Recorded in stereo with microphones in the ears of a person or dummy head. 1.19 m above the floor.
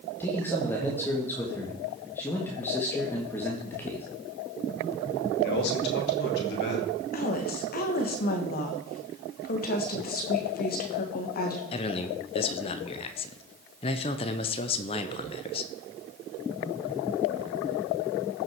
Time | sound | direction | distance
0.2 | a man speaking | 15° left (ahead or behind) | 1.3 m
5.4 | a man speaking | 65° left (ahead or behind) | 2.5 m
7.1 | a woman speaking | 50° left (ahead or behind) | 1.6 m
11.7 | a man speaking | 25° left (ahead or behind) | 0.7 m